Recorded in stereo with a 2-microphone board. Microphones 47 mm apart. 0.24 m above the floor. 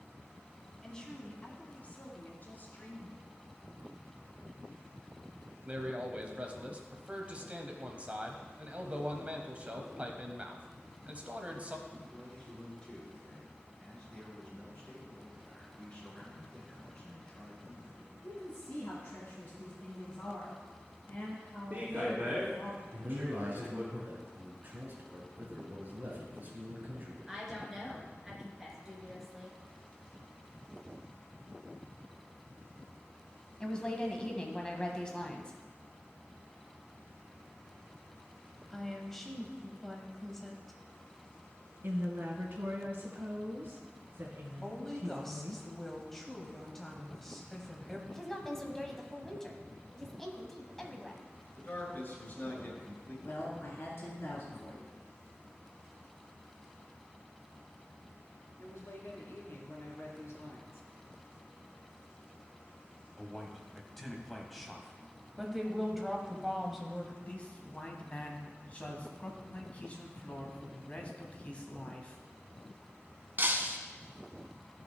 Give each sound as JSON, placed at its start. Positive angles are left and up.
{"t": 0.8, "sound": "a woman speaking", "side_deg": 15, "distance_m": 1.8}
{"t": 5.7, "sound": "a man speaking", "side_deg": -30, "distance_m": 1.2}
{"t": 11.9, "sound": "a man speaking", "side_deg": 20, "distance_m": 4.0}
{"t": 18.2, "sound": "a woman speaking", "side_deg": 30, "distance_m": 2.5}
{"t": 21.7, "sound": "a man speaking", "side_deg": -40, "distance_m": 3.5}
{"t": 23.0, "sound": "a man speaking", "side_deg": -45, "distance_m": 3.5}
{"t": 27.3, "sound": "a woman speaking", "side_deg": -5, "distance_m": 4.0}
{"t": 33.6, "sound": "a woman speaking", "side_deg": 20, "distance_m": 1.4}
{"t": 38.7, "sound": "a woman speaking", "side_deg": 5, "distance_m": 1.0}
{"t": 41.8, "sound": "a woman speaking", "side_deg": -55, "distance_m": 2.0}
{"t": 44.6, "sound": "a woman speaking", "side_deg": 10, "distance_m": 1.1}
{"t": 48.1, "sound": "a woman speaking", "side_deg": 10, "distance_m": 1.5}
{"t": 51.6, "sound": "a man speaking", "side_deg": 35, "distance_m": 3.0}
{"t": 53.2, "sound": "a woman speaking", "side_deg": 55, "distance_m": 3.0}
{"t": 58.6, "sound": "a woman speaking", "side_deg": 65, "distance_m": 2.5}
{"t": 63.2, "sound": "a man speaking", "side_deg": 5, "distance_m": 1.7}
{"t": 65.4, "sound": "a woman speaking", "side_deg": 0, "distance_m": 1.4}
{"t": 67.2, "sound": "a man speaking", "side_deg": 30, "distance_m": 1.7}
{"t": 73.4, "sound": "breaking glass", "side_deg": -45, "distance_m": 1.0}